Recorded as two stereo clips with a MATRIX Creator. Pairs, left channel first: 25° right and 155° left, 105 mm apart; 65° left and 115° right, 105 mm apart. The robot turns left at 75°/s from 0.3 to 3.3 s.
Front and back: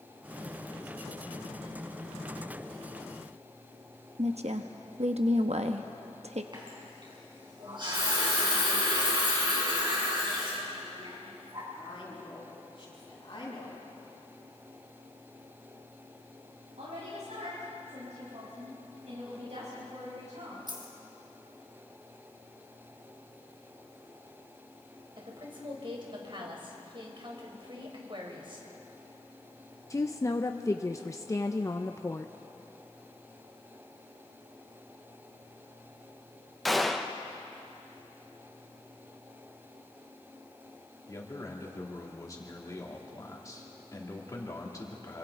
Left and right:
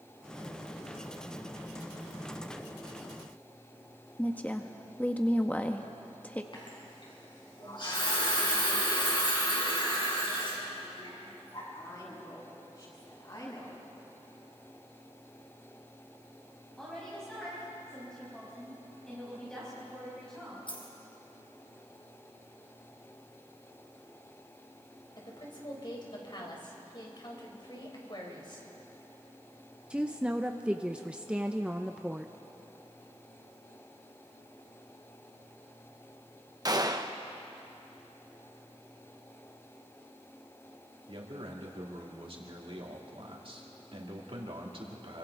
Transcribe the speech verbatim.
Nitya, lead me away. Take. Gate of the palace, he encountered three equerries. Two snowed-up figures were standing on the port. The upper end of the room was nearly all glass, and opened onto the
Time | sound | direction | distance
4.2 | a woman speaking | 145° left | 1.0 m
6.5 | a running tap | 110° left | 5.5 m
11.7 | a woman speaking | 20° left | 8 m
16.8 | a woman speaking | 150° left | 5 m
20.7 | a dropped coin | 110° left | 3.5 m
25.2 | a woman speaking | 115° left | 4 m
29.9 | a woman speaking | 40° right | 0.7 m
36.6 | a gunshot | 110° right | 1.0 m
41.1 | a man speaking | 80° right | 2.5 m